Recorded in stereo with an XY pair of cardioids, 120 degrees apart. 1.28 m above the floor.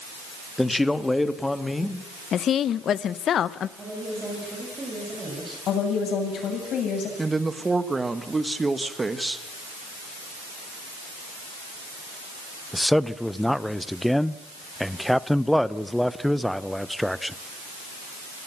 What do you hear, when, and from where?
0.6 s a man speaking: 10° left, 1.7 m
2.3 s a woman speaking: 50° left, 1.0 m
3.8 s a woman speaking: 25° right, 7 m
5.7 s a woman speaking: 55° left, 8 m
7.2 s a woman speaking: 15° right, 1.6 m
12.7 s a man speaking: 5° left, 0.7 m